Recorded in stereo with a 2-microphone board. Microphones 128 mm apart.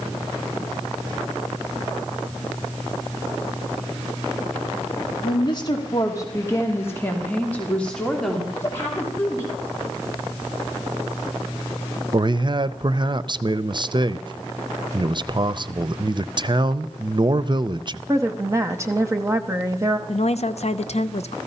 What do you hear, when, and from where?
5.2 s a woman speaking: 45° left (ahead or behind), 2.5 m; by 8.4 s 5° left (ahead or behind), 2.5 m
8.5 s a woman speaking: 25° left (ahead or behind), 3 m
12.1 s a man speaking: 40° right (ahead or behind), 0.6 m
18.1 s a woman speaking: 25° right (ahead or behind), 0.8 m
20.1 s a woman speaking: 65° left (ahead or behind), 0.8 m